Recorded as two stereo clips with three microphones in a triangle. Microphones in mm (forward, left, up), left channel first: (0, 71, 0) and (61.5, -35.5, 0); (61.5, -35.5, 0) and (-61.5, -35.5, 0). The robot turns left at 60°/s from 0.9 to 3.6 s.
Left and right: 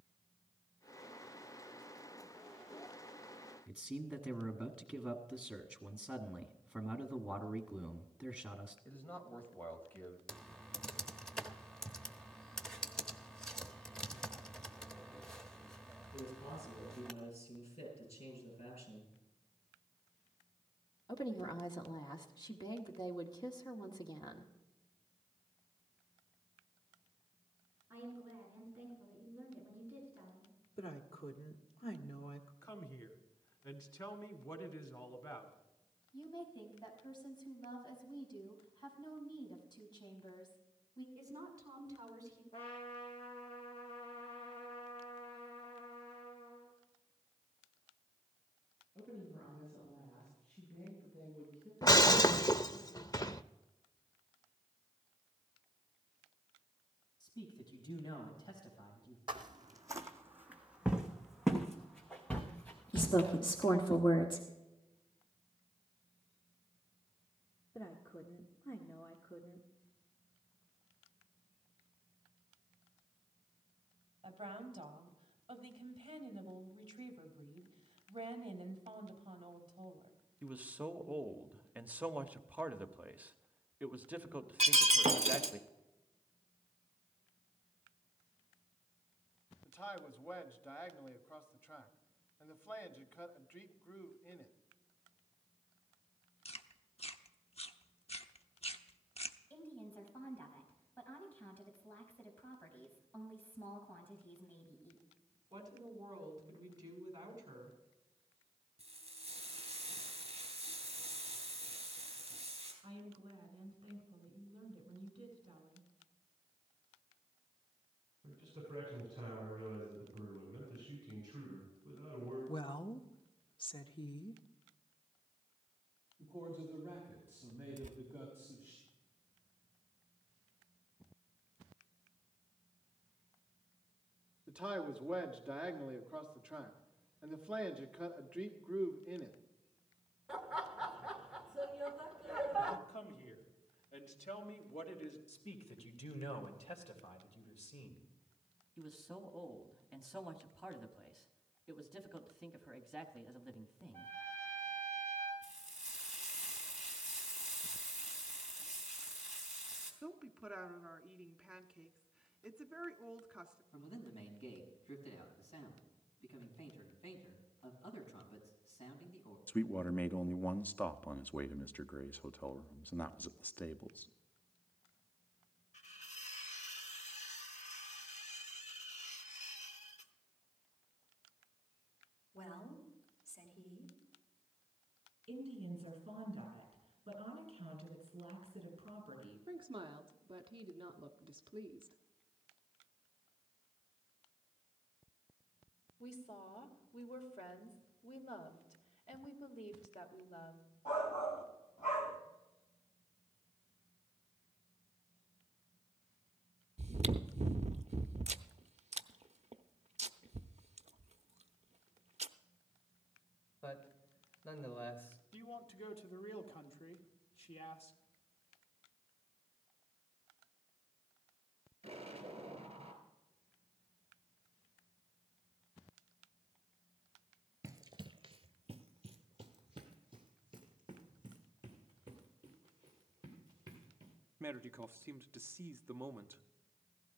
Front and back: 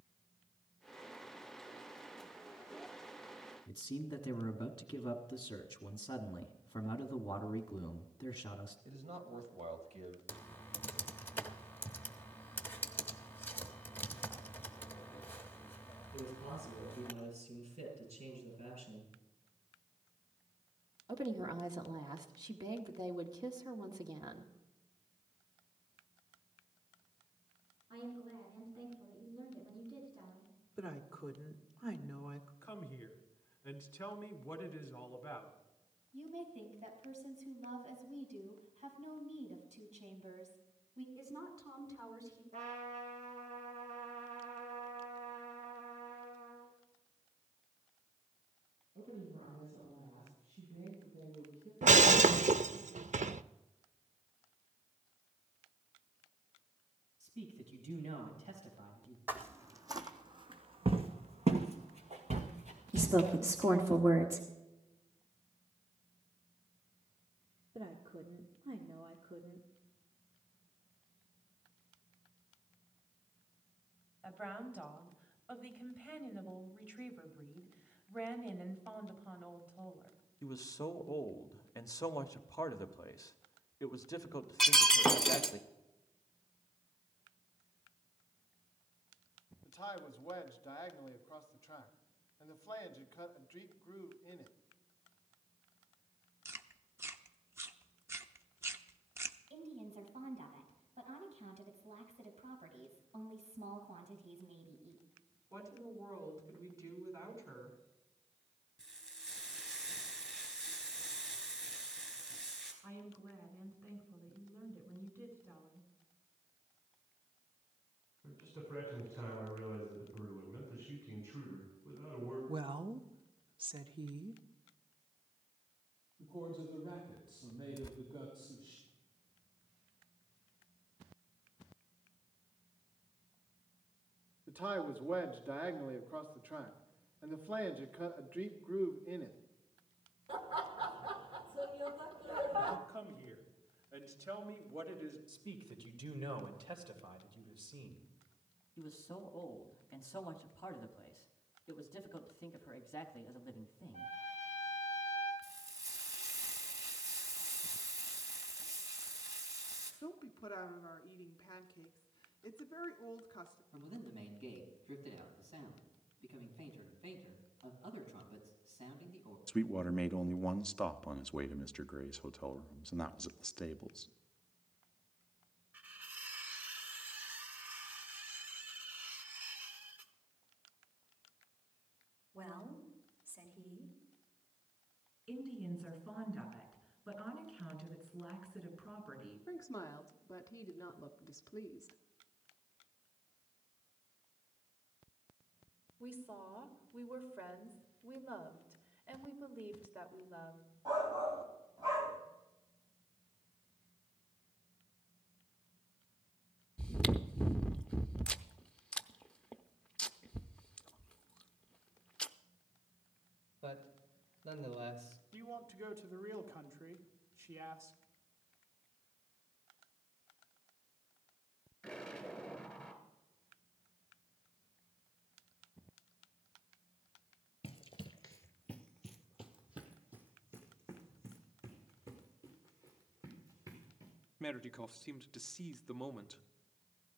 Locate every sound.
3.7 s a man speaking: 30° left, 1.4 m
8.8 s a man speaking: 165° right, 2.5 m
10.3 s typing on a keyboard: 40° left, 1.2 m
16.1 s a man speaking: 155° left, 9 m
21.1 s a woman speaking: 145° left, 1.5 m
27.9 s a woman speaking: 135° right, 7 m
30.8 s a woman speaking: 95° left, 1.6 m
32.6 s a woman speaking: 65° left, 2 m
36.1 s a woman speaking: 170° left, 4.5 m
41.1 s a woman speaking: 120° right, 6.5 m
42.5 s a trumpet: 160° left, 5.5 m
49.0 s a woman speaking: 160° right, 9.5 m
51.8 s breaking glass: 175° left, 0.5 m
57.2 s a man speaking: 175° left, 3.5 m
59.3 s footsteps: 110° right, 1.5 m; by 63.9 s 170° right, 3.5 m
62.9 s a woman speaking: 130° left, 1.4 m
67.7 s a woman speaking: straight behind, 1.5 m
74.2 s a woman speaking: 105° right, 3.5 m
80.4 s a man speaking: 5° left, 0.9 m
84.6 s breaking glass: 90° right, 1.3 m
89.7 s a man speaking: 50° left, 1.2 m
96.5 s chewing: 115° left, 0.8 m
99.5 s a woman speaking: 165° right, 4 m
105.5 s a woman speaking: 120° right, 6 m
108.8 s frying: 95° right, 5 m
112.8 s a woman speaking: 110° right, 6 m
118.2 s a man speaking: 115° right, 6 m
122.5 s a woman speaking: 150° left, 1.0 m
126.2 s a man speaking: 135° right, 4 m
127.8 s tearing paper: 60° right, 0.8 m
134.5 s a man speaking: 125° right, 1.2 m
140.3 s laughter: 145° right, 1.8 m
142.9 s a woman speaking: 115° left, 3 m
145.3 s a man speaking: 140° left, 2.5 m
148.8 s a man speaking: 30° left, 1.3 m
153.9 s a trumpet: 165° right, 4.5 m
155.4 s frying: 120° left, 3.5 m
160.0 s a woman speaking: 20° left, 1.2 m
163.7 s a man speaking: 150° left, 5 m
169.5 s a man speaking: 70° left, 0.5 m
175.7 s cutlery clinking: 105° left, 1.0 m
182.3 s a woman speaking: 105° left, 2.5 m
185.3 s a woman speaking: 100° right, 9 m
189.5 s a woman speaking: 50° right, 1.2 m
196.0 s a woman speaking: 105° left, 2.0 m
200.8 s a shout: 125° left, 3 m
206.8 s chewing: 85° right, 0.6 m
213.6 s a man speaking: 170° right, 2 m
215.3 s a man speaking: 120° left, 1.4 m
221.8 s an explosion: 90° right, 3 m
227.6 s running footsteps: straight ahead, 0.8 m; by 234.1 s 120° right, 5 m
234.4 s a man speaking: 80° right, 0.6 m